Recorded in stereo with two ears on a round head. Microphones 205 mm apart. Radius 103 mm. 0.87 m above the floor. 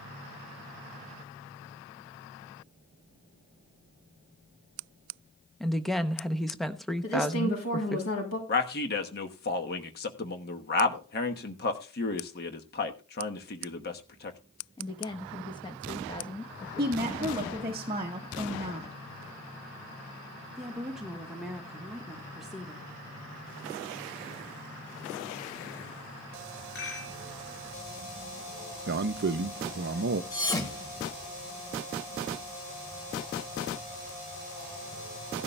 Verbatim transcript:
And again, had he spent three thousand... This thing before him was not a book. Rakheed has no following except among the rabble. Harrington puffed furiously at his pipe, trying to figure the best protection. And again, had he spent three thousand... He met her look with a smile and nod. The Aboriginal of America might not perceive it. John Felipe Ramos.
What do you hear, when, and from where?
5.6 s a woman speaking: centre (ahead or behind), 0.6 m
7.0 s a woman speaking: 80° left, 6 m
8.5 s a man speaking: 45° left (ahead or behind), 1.1 m
14.8 s a woman speaking: 20° left (ahead or behind), 0.8 m
16.8 s a woman speaking: 20° right (ahead or behind), 1.1 m
20.6 s a woman speaking: centre (ahead or behind), 1.1 m
26.8 s a rattle: 50° left (ahead or behind), 8 m
28.9 s a man speaking: 45° right (ahead or behind), 0.5 m
30.3 s a thud: 15° left (ahead or behind), 1.4 m